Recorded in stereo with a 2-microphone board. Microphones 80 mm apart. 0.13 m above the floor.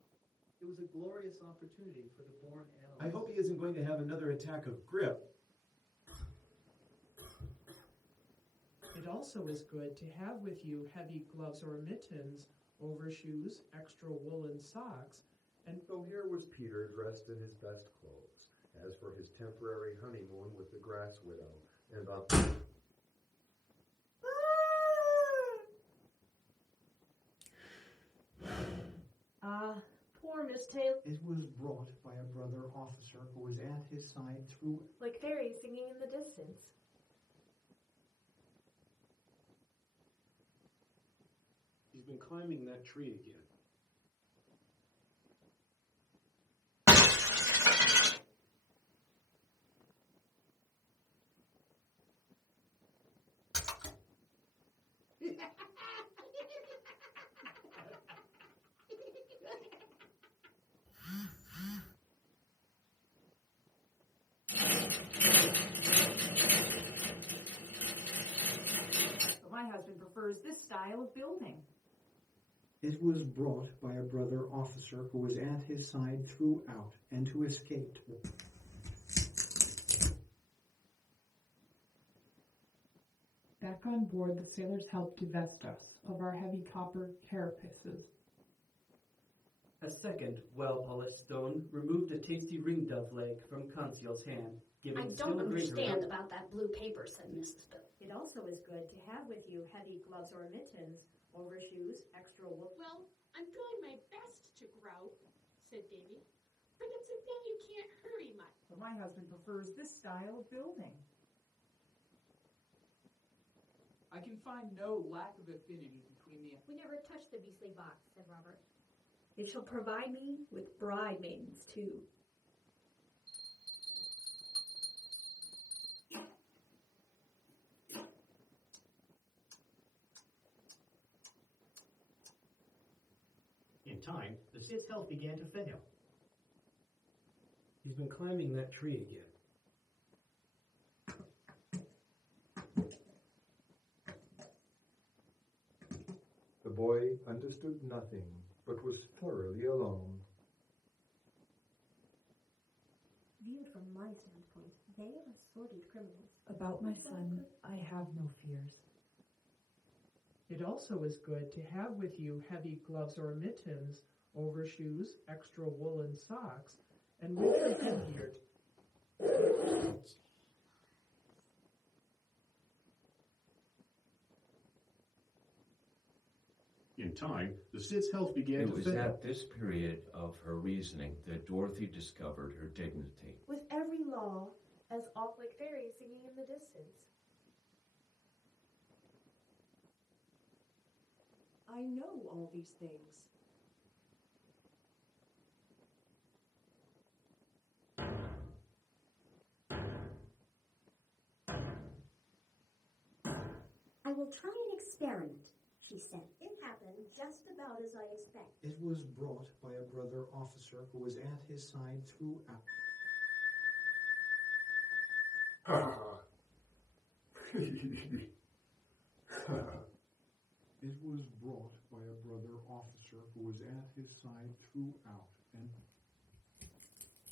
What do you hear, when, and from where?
0.6 s a man speaking: 10° left (ahead or behind), 1.7 m
3.0 s a man speaking: 10° right (ahead or behind), 1.4 m
6.1 s a cough: 25° right (ahead or behind), 1.1 m
8.9 s a woman speaking: 5° right (ahead or behind), 1.1 m
15.9 s a man speaking: 25° right (ahead or behind), 1.1 m
22.3 s a door slam: 5° right (ahead or behind), 0.9 m
24.2 s a scream: 20° left (ahead or behind), 1.5 m
27.4 s breathing: 5° left (ahead or behind), 0.5 m
29.4 s a woman speaking: 20° right (ahead or behind), 1.6 m
31.0 s a man speaking: 15° left (ahead or behind), 1.4 m
35.0 s a woman speaking: 20° right (ahead or behind), 1.5 m
41.9 s a man speaking: 15° left (ahead or behind), 1.1 m
46.9 s breaking glass: 30° right (ahead or behind), 1.7 m
53.5 s a splash: 10° left (ahead or behind), 1.6 m
55.2 s laughter: 10° left (ahead or behind), 1.3 m
60.9 s a phone buzzing: centre (ahead or behind), 0.8 m
64.5 s a rattle: 20° left (ahead or behind), 0.9 m
69.4 s a woman speaking: 20° left (ahead or behind), 1.3 m
72.8 s a man speaking: 25° right (ahead or behind), 2 m
78.2 s tearing paper: 40° left (ahead or behind), 0.5 m
83.6 s a woman speaking: 25° left (ahead or behind), 2 m
89.8 s a man speaking: 25° right (ahead or behind), 1.4 m
95.0 s a woman speaking: 10° left (ahead or behind), 2 m
98.0 s a woman speaking: 30° left (ahead or behind), 1.1 m
102.8 s a woman speaking: 10° right (ahead or behind), 1.7 m
108.7 s a woman speaking: 30° left (ahead or behind), 1.5 m
114.1 s a woman speaking: 5° right (ahead or behind), 1.2 m
116.7 s a woman speaking: 5° left (ahead or behind), 1.5 m
119.4 s a woman speaking: 25° left (ahead or behind), 1.6 m
123.3 s a bell: 10° right (ahead or behind), 1.6 m
126.1 s chopping: 20° left (ahead or behind), 2.0 m
128.7 s ticking: 25° left (ahead or behind), 1.8 m
133.8 s a man speaking: 20° left (ahead or behind), 1.7 m
137.8 s a man speaking: 25° right (ahead or behind), 1.3 m
141.1 s a thud: 30° right (ahead or behind), 1.7 m
146.6 s a man speaking: 20° left (ahead or behind), 1.5 m
153.4 s a woman speaking: 30° right (ahead or behind), 1.5 m
156.5 s a woman speaking: 20° left (ahead or behind), 1.3 m
160.5 s a woman speaking: 10° left (ahead or behind), 1.1 m
167.4 s a zipper: 25° left (ahead or behind), 1.4 m
170.0 s whispering: 5° left (ahead or behind), 2 m
177.0 s a man speaking: 5° left (ahead or behind), 1.2 m
178.6 s a man speaking: 10° right (ahead or behind), 1.4 m
183.5 s a woman speaking: 10° right (ahead or behind), 2.0 m
185.4 s a woman speaking: 10° right (ahead or behind), 1.7 m
191.7 s a woman speaking: centre (ahead or behind), 1.1 m
198.0 s a thud: 30° right (ahead or behind), 0.7 m
204.0 s a woman speaking: 35° right (ahead or behind), 1.2 m
206.4 s a woman speaking: 35° left (ahead or behind), 1.2 m
208.6 s a man speaking: 5° left (ahead or behind), 1.8 m
212.7 s a flute: 15° left (ahead or behind), 0.7 m
215.7 s laughter: 30° left (ahead or behind), 1.3 m
220.8 s a man speaking: 25° left (ahead or behind), 1.8 m
225.8 s tearing paper: 25° right (ahead or behind), 1.0 m